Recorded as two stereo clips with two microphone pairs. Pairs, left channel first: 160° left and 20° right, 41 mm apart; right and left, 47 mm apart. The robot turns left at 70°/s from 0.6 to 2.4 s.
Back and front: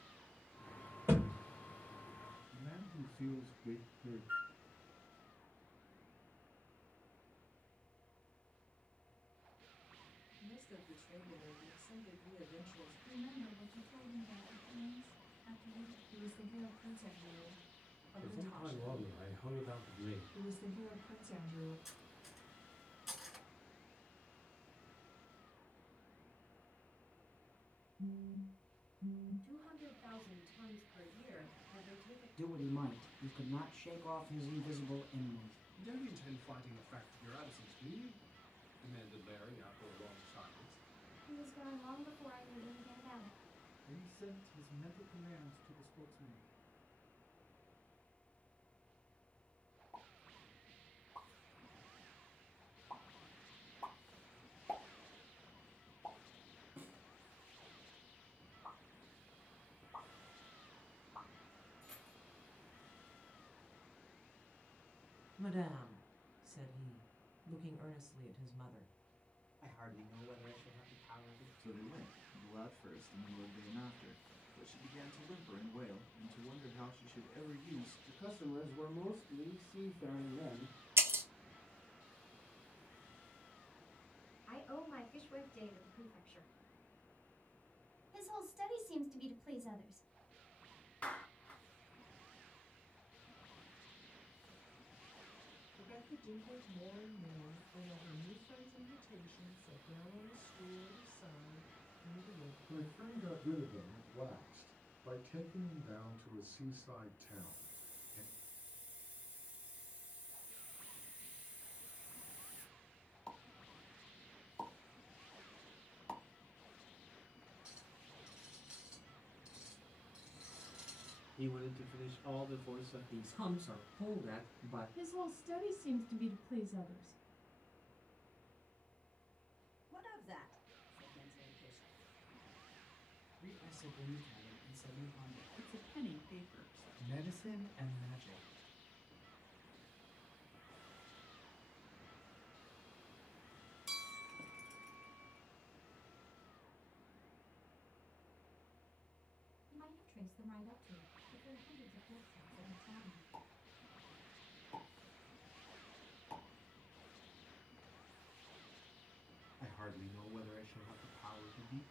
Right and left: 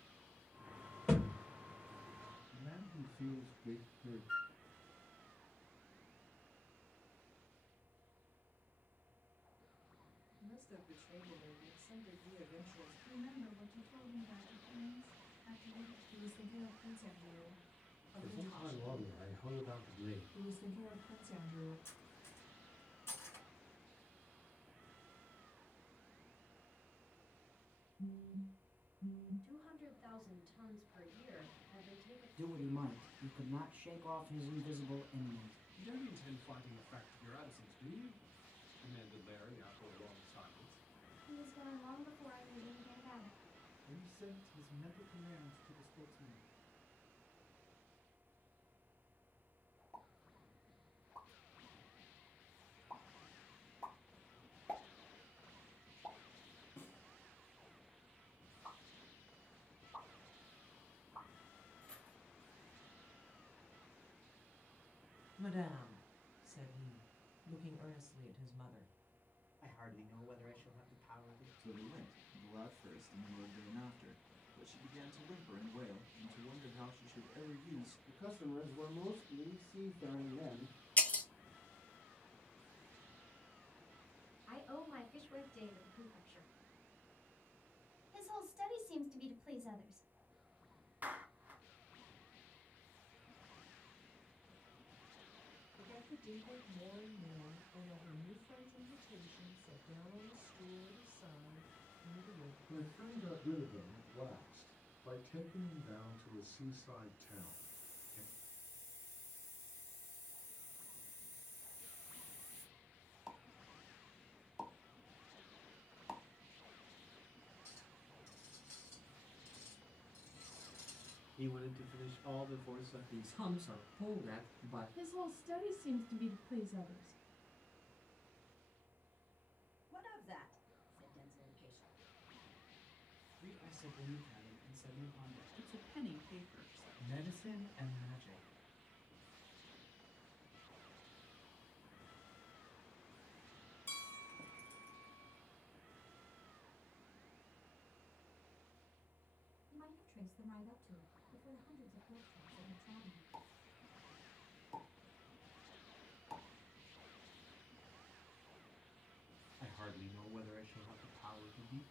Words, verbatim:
A man who feels great hurt He must have betrayed you, maybe. Some big deal eventually. Remember what you told me about the things? After he was thinking of Prince Andrew. For some time longer, I hung about the grave. He was thinking of Prince Andrew. Two hundred thousand tons per year. Had they taken... Do what he might, you could not shake off his invisible enemies. You don't intend fighting the fact of your absence, do you? Demanded Larry after a long silence. He was gone long before I knew anything about it. Then he sent his mental commands to the spokesman. Madame, said he, looking earnestly at his mother. I hardly know whether I shall have the power of it. So they went, Noel at first and Lord Vane after, but she began to whimper and wail, and to wonder how she should ever use... The customers were mostly seafaring men. I owe my fishwife day to the prefecture. His whole study seems to be to please others. Rebecca dinkled more and more over her new friend's invitation, sat down on the stool at his side, and the rope. My friend got rid of them at last by taking them down to a seaside town. He wanted to finish all the force of these humps or pull that, but... His whole study seems to be to please others. What of that? Said Denzel impatiently. Three ice at Blue Cabin and seven on deck. It's a penny paper. Medicine and magic. You might have traced them right up to it, but there are hundreds of workshops in its avenue. I hardly know whether I shall have the power to beat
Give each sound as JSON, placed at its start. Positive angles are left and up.
{"t": 1.1, "sound": "a thud", "azimuth_deg": -10, "distance_m": 1.6}
{"t": 2.5, "sound": "a man speaking", "azimuth_deg": 130, "distance_m": 1.3}
{"t": 4.3, "sound": "a flute", "azimuth_deg": 5, "distance_m": 0.7}
{"t": 10.4, "sound": "a woman speaking", "azimuth_deg": -145, "distance_m": 1.5}
{"t": 13.1, "sound": "a woman speaking", "azimuth_deg": -115, "distance_m": 1.8}
{"t": 16.1, "sound": "a woman speaking", "azimuth_deg": -80, "distance_m": 2.5}
{"t": 18.2, "sound": "a man speaking", "azimuth_deg": -25, "distance_m": 1.2}
{"t": 20.3, "sound": "a woman speaking", "azimuth_deg": -85, "distance_m": 1.9}
{"t": 21.9, "sound": "cutlery clinking", "azimuth_deg": -105, "distance_m": 1.1}
{"t": 28.0, "sound": "a phone buzzing", "azimuth_deg": -20, "distance_m": 0.8}
{"t": 29.4, "sound": "a woman speaking", "azimuth_deg": -20, "distance_m": 1.7}
{"t": 32.4, "sound": "a man speaking", "azimuth_deg": 100, "distance_m": 1.1}
{"t": 35.8, "sound": "a man speaking", "azimuth_deg": -95, "distance_m": 1.6}
{"t": 41.3, "sound": "a woman speaking", "azimuth_deg": -100, "distance_m": 1.8}
{"t": 43.9, "sound": "a man speaking", "azimuth_deg": 145, "distance_m": 1.5}
{"t": 49.9, "sound": "a pop", "azimuth_deg": -150, "distance_m": 1.1}
{"t": 56.8, "sound": "a snare drum", "azimuth_deg": -55, "distance_m": 0.8}
{"t": 58.6, "sound": "a pop", "azimuth_deg": -130, "distance_m": 1.9}
{"t": 61.8, "sound": "keys jangling", "azimuth_deg": -140, "distance_m": 1.1}
{"t": 65.4, "sound": "a woman speaking", "azimuth_deg": 30, "distance_m": 1.0}
{"t": 69.6, "sound": "a man speaking", "azimuth_deg": -60, "distance_m": 1.5}
{"t": 71.6, "sound": "a man speaking", "azimuth_deg": 165, "distance_m": 1.0}
{"t": 78.1, "sound": "a man speaking", "azimuth_deg": -130, "distance_m": 1.2}
{"t": 81.0, "sound": "breaking glass", "azimuth_deg": -30, "distance_m": 0.6}
{"t": 84.5, "sound": "a woman speaking", "azimuth_deg": -155, "distance_m": 1.8}
{"t": 88.1, "sound": "a woman speaking", "azimuth_deg": 35, "distance_m": 1.1}
{"t": 91.0, "sound": "a clap", "azimuth_deg": 125, "distance_m": 1.3}
{"t": 95.8, "sound": "a woman speaking", "azimuth_deg": 135, "distance_m": 1.3}
{"t": 102.7, "sound": "a man speaking", "azimuth_deg": -45, "distance_m": 1.9}
{"t": 107.2, "sound": "a hiss", "azimuth_deg": -85, "distance_m": 2.0}
{"t": 113.3, "sound": "a pop", "azimuth_deg": 145, "distance_m": 0.7}
{"t": 117.7, "sound": "a clink", "azimuth_deg": -85, "distance_m": 1.6}
{"t": 121.4, "sound": "a man speaking", "azimuth_deg": -45, "distance_m": 1.8}
{"t": 123.1, "sound": "a man speaking", "azimuth_deg": 15, "distance_m": 1.6}
{"t": 125.0, "sound": "a woman speaking", "azimuth_deg": 30, "distance_m": 1.5}
{"t": 129.9, "sound": "a woman speaking", "azimuth_deg": -80, "distance_m": 1.3}
{"t": 133.4, "sound": "a man speaking", "azimuth_deg": 80, "distance_m": 1.0}
{"t": 135.6, "sound": "a woman speaking", "azimuth_deg": 175, "distance_m": 1.1}
{"t": 137.0, "sound": "a man speaking", "azimuth_deg": -90, "distance_m": 1.6}
{"t": 143.9, "sound": "a bell", "azimuth_deg": -100, "distance_m": 0.8}
{"t": 149.7, "sound": "a woman speaking", "azimuth_deg": -70, "distance_m": 2.5}
{"t": 153.3, "sound": "a pop", "azimuth_deg": 180, "distance_m": 1.4}
{"t": 159.6, "sound": "a man speaking", "azimuth_deg": 125, "distance_m": 1.2}